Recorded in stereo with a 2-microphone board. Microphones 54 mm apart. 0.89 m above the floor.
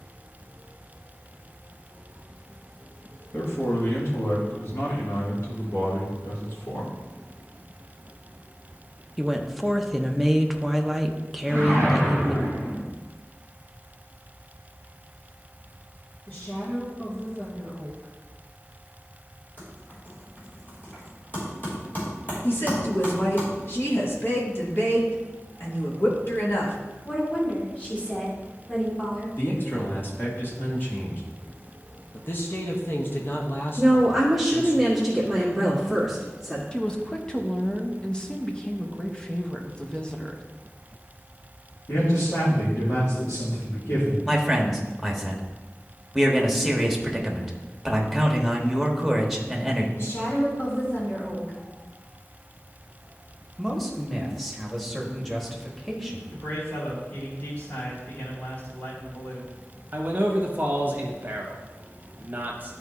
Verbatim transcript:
Therefore, the intellect is not united to the body as its form. He went forth in a May twilight, carrying the evening. The shadow of the thunderhawk. He said to his wife, "She has begged and begged, and you have whipped her enough." "What a wonder," she said, letting fall her. The external aspect is unchanged. But this state of things did not last. "No, I must surely manage to get my umbrella first," said. She was quick to learn and soon became a great favorite of the visitor. "The understanding demands that something be given." "My friends," I said, "we are in a serious predicament, but I'm counting on your courage and energy." The shadow of the thunderhawk. Most myths have a certain justification. The brave fellow eating deep sides began at last to lighten the balloon. I went over the falls in a barrel, not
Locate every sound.
3.3 s a man speaking: 60° left (ahead or behind), 1.7 m; by 7.0 s 75° left (ahead or behind), 4 m
9.2 s a woman speaking: centre (ahead or behind), 0.6 m
11.5 s a whoosh: 40° left (ahead or behind), 1.7 m
16.3 s a woman speaking: 35° left (ahead or behind), 1.7 m
19.6 s typing on a keyboard: 40° left (ahead or behind), 3 m
22.4 s a woman speaking: 50° left (ahead or behind), 1.5 m
27.1 s a woman speaking: 30° left (ahead or behind), 2.5 m
29.4 s a man speaking: 45° left (ahead or behind), 1.8 m
32.1 s a man speaking: 45° left (ahead or behind), 0.9 m
33.8 s a woman speaking: 5° left (ahead or behind), 1.5 m
36.7 s a woman speaking: 20° left (ahead or behind), 0.8 m
41.9 s a man speaking: 65° left (ahead or behind), 1.9 m
44.2 s a man speaking: centre (ahead or behind), 1.2 m
50.0 s a woman speaking: 50° left (ahead or behind), 3.5 m
53.6 s a man speaking: centre (ahead or behind), 1.4 m
56.3 s a man speaking: 45° left (ahead or behind), 3 m
59.9 s a man speaking: 35° right (ahead or behind), 1.4 m